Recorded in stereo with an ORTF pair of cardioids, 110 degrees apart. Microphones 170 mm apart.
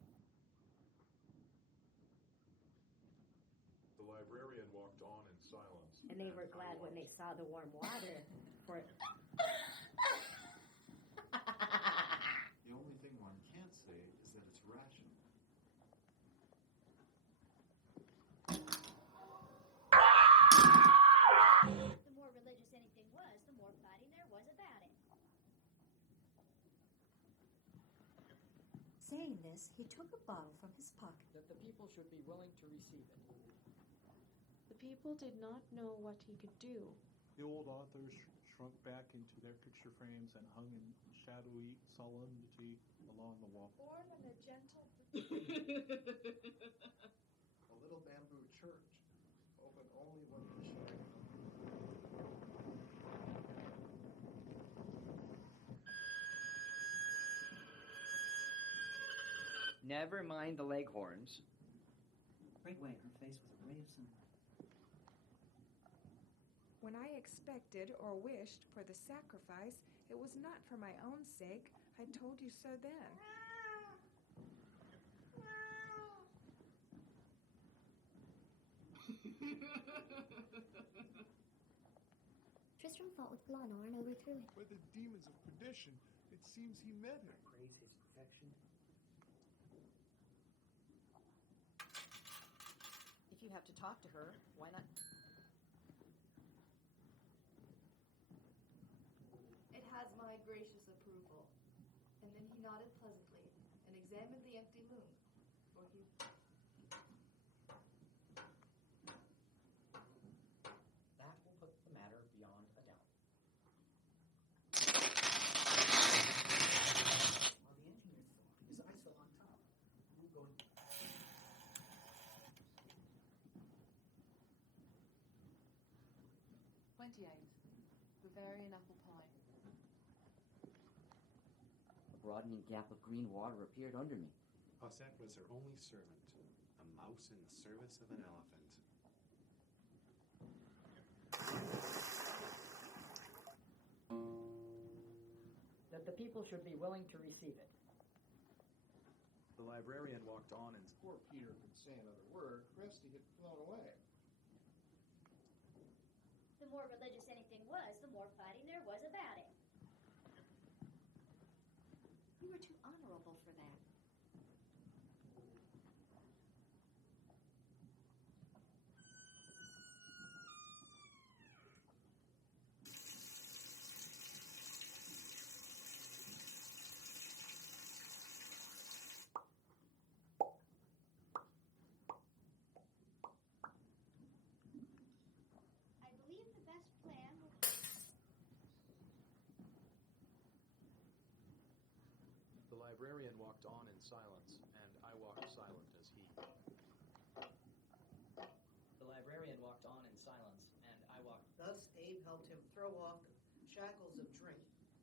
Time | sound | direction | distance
4.0 | a man speaking | 5° left | 1.4 m
6.1 | a woman speaking | 10° left | 1.1 m
7.8 | a giggle | 30° left | 1.1 m
12.6 | a man speaking | 55° left | 2 m
18.5 | a door slam | 25° right | 1.1 m
19.9 | a scream | 35° right | 0.7 m
22.1 | a woman speaking | 45° left | 1.0 m
29.0 | a woman speaking | 20° left | 1.0 m
31.3 | a man speaking | 35° left | 0.8 m
34.7 | a woman speaking | 5° left | 0.8 m
37.4 | a man speaking | 20° left | 0.8 m
43.8 | a woman speaking | 60° left | 1.9 m
45.1 | laughter | 40° left | 1.0 m
47.7 | a man speaking | 55° left | 1.8 m
50.3 | snoring | 50° left | 0.5 m
55.9 | a violin | 5° left | 1.4 m
59.8 | a man speaking | 5° left | 0.6 m
62.6 | a man speaking | 50° left | 2.0 m
66.8 | a woman speaking | 70° left | 0.6 m
73.0 | a cat meowing | 70° left | 1.9 m
79.0 | laughter | 25° right | 1.1 m
82.8 | a woman speaking | 50° left | 0.7 m
84.6 | a man speaking | 50° left | 0.6 m
87.3 | a man speaking | 15° left | 1.3 m
91.8 | cutlery clinking | 5° left | 1.4 m
93.3 | a man speaking | 25° left | 0.7 m
95.0 | a buzzer | 30° right | 0.9 m
99.7 | a woman speaking | 60° left | 2 m
106.2 | tapping | 65° left | 2 m
111.2 | a man speaking | 30° left | 1.6 m
114.7 | tearing paper | 5° right | 0.5 m
117.6 | a man speaking | 65° left | 2 m
120.6 | a camera shutter | 40° right | 0.8 m
127.0 | a woman speaking | 25° left | 0.9 m
132.1 | a man speaking | 30° left | 0.5 m
134.8 | a man speaking | straight ahead | 1.0 m
141.3 | a splash | 20° right | 0.6 m
144.1 | a guitar | 30° right | 0.9 m
145.9 | a man speaking | 10° right | 1.1 m
149.6 | a man speaking | 20° left | 0.8 m
151.0 | a man speaking | 50° left | 1.1 m
156.6 | a woman speaking | 45° left | 1.5 m
162.4 | a woman speaking | 40° left | 1.4 m
169.0 | a squeak | 15° right | 0.7 m
172.8 | a running tap | 20° left | 1.2 m
179.3 | a pop | 55° right | 0.5 m
186.0 | a woman speaking | 35° right | 0.9 m
187.6 | breaking glass | 55° left | 0.9 m
192.7 | a man speaking | 25° right | 0.6 m
195.4 | ticking | 20° left | 0.5 m
199.0 | a man speaking | 40° left | 1.7 m
201.6 | a man speaking | 65° left | 2 m